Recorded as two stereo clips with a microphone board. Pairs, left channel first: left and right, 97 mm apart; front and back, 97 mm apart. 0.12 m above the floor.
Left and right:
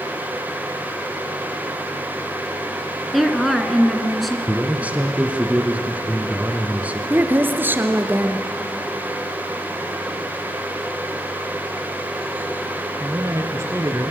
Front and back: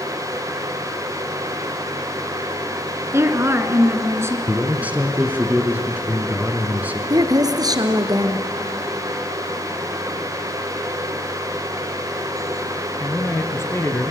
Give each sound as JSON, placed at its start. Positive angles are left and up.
{"t": 3.1, "sound": "a woman speaking", "azimuth_deg": 180, "distance_m": 1.3}
{"t": 4.5, "sound": "a man speaking", "azimuth_deg": -135, "distance_m": 1.6}
{"t": 7.1, "sound": "a woman speaking", "azimuth_deg": -155, "distance_m": 1.6}
{"t": 13.0, "sound": "a man speaking", "azimuth_deg": -50, "distance_m": 2.0}